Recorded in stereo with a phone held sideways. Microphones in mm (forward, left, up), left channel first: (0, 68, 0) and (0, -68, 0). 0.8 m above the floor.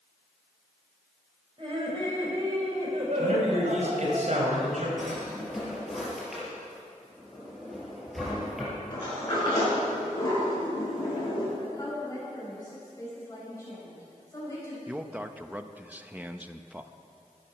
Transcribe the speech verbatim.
Whenever your yeast gets sour, the germ. The old doctor rubbed his hands in thought.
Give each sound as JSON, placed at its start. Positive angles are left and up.
{"t": 1.6, "sound": "laughter", "side_deg": -40, "distance_m": 5.0}
{"t": 3.2, "sound": "a man speaking", "side_deg": -60, "distance_m": 3.5}
{"t": 5.0, "sound": "a drawer", "side_deg": 0, "distance_m": 5.0}
{"t": 8.9, "sound": "a sliding door", "side_deg": 30, "distance_m": 5.0}
{"t": 11.6, "sound": "a woman speaking", "side_deg": 25, "distance_m": 5.0}
{"t": 14.9, "sound": "a man speaking", "side_deg": -10, "distance_m": 0.6}